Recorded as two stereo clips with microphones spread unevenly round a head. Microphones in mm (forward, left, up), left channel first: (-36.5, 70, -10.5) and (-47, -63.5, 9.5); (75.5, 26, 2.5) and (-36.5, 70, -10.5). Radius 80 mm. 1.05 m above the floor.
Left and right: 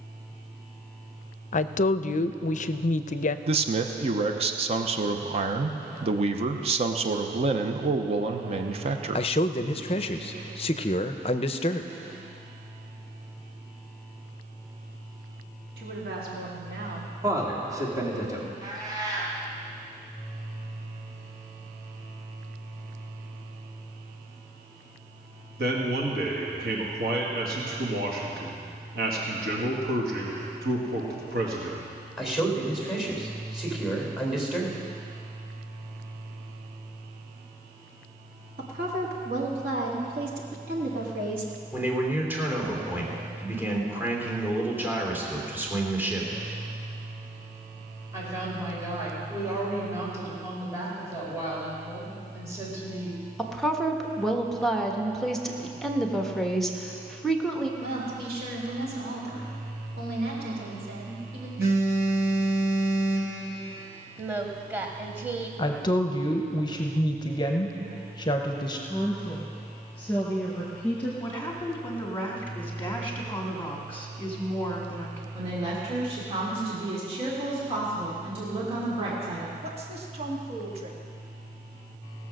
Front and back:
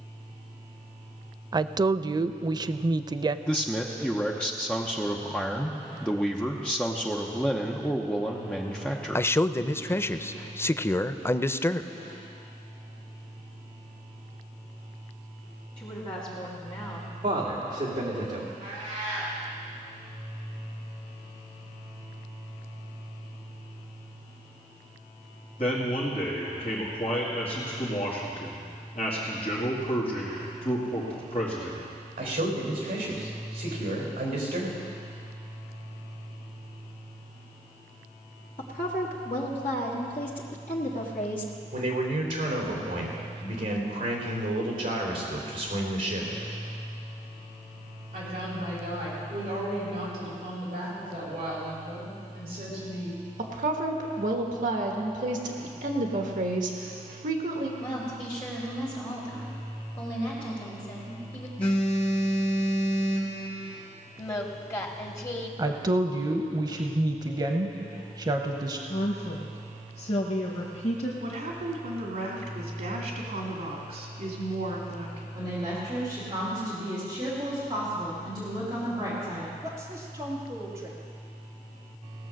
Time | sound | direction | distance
1.5 | a woman speaking | 105° left | 0.5 m
3.5 | a man speaking | 110° right | 0.8 m
9.2 | a man speaking | 50° left | 0.5 m
15.8 | a woman speaking | 85° right | 2.5 m
17.2 | a man speaking | 160° right | 2.5 m
18.6 | a cat meowing | 150° right | 4 m
25.6 | a man speaking | 75° right | 1.9 m
32.2 | a man speaking | straight behind | 3.5 m
38.6 | a woman speaking | 55° right | 1.5 m
41.7 | a man speaking | 170° right | 3 m
48.1 | a woman speaking | 160° right | 5 m
53.4 | a woman speaking | 170° left | 1.3 m
57.8 | a woman speaking | 80° right | 3.5 m
61.6 | a phone buzzing | 75° right | 2 m
64.2 | singing | 45° right | 0.9 m
65.6 | a woman speaking | 120° left | 0.8 m
68.9 | a woman speaking | 5° left | 1.0 m
71.2 | a woman speaking | 160° left | 2 m
75.3 | a woman speaking | 140° right | 2.5 m
79.6 | a woman speaking | 135° right | 2 m